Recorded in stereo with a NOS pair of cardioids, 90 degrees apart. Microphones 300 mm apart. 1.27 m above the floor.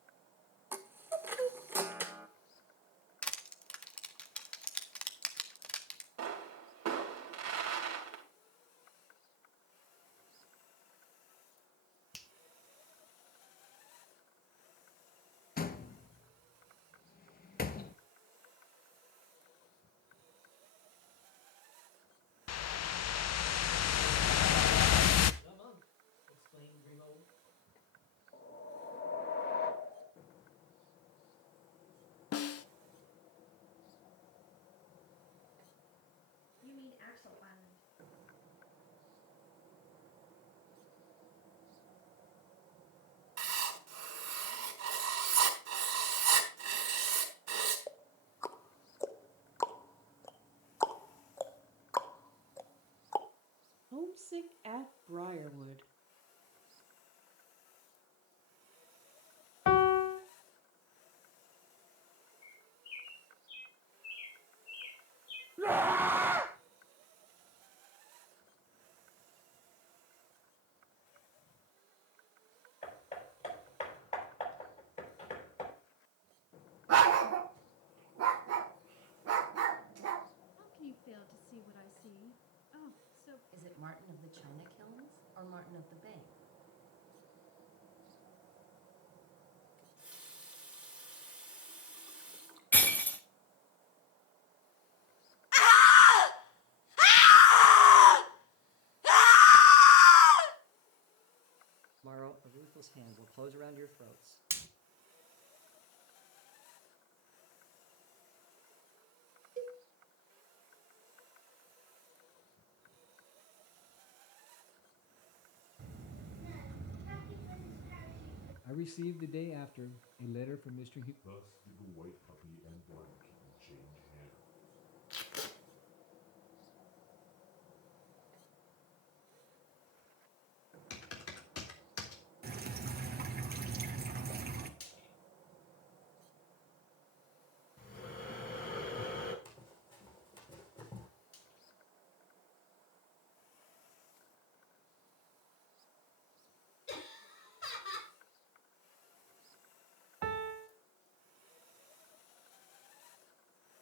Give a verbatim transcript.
Homesick at Briarwood. Is it Martin of the China Kilns or Martin of the Bay? Tomorrow, a ruthless hand will close around your throats. I received the day after a letter from Mister Hugh. Thus did the white puppy and black change hands.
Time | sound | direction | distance
0.7 | a chime | 5° right | 1.3 m
3.2 | crushing | 5° left | 1.5 m
6.2 | a pop | 60° right | 3 m
12.1 | a finger snap | straight ahead | 1.1 m
15.6 | a door slam | 30° left | 1.1 m
22.5 | a whoosh | 55° left | 0.8 m
25.4 | a man speaking | 70° left | 5.5 m
28.3 | a whoosh | 30° left | 1.9 m
32.3 | a snare drum | 50° left | 0.8 m
36.6 | a woman speaking | 30° left | 6.5 m
43.4 | writing | 60° right | 3.5 m
47.9 | ticking | 10° left | 0.7 m
53.9 | a woman speaking | 20° right | 2.5 m
59.7 | a piano | 65° left | 1.4 m
62.4 | a bird | 55° left | 7 m
65.6 | a scream | 5° right | 0.7 m
72.8 | hammering | 20° left | 4.5 m
76.9 | a dog barking | 55° right | 2 m
80.6 | a woman speaking | 45° left | 2.0 m
83.5 | a woman speaking | 45° right | 3 m
89.8 | a running tap | 5° right | 3 m
92.7 | breaking glass | 5° left | 1.3 m
95.5 | a scream | 70° left | 1.4 m
102.0 | a man speaking | 55° right | 1.8 m
104.5 | frying | 10° right | 1.0 m
109.6 | a cowbell | 25° right | 2.5 m
115.8 | a child speaking | 35° right | 3 m
118.6 | a man speaking | 55° left | 0.9 m
121.2 | a man speaking | 65° left | 5 m
125.1 | tape being pulled | 45° left | 2 m
130.9 | typing on a keyboard | 50° left | 3.5 m
132.4 | dripping | 30° right | 2 m
134.8 | frying | 45° left | 4.5 m
137.8 | breathing | 30° left | 4 m
139.4 | running footsteps | 15° left | 4.5 m
141.3 | frying | 50° left | 4.5 m
146.9 | laughter | 40° left | 8 m
150.2 | a piano | 55° right | 1.3 m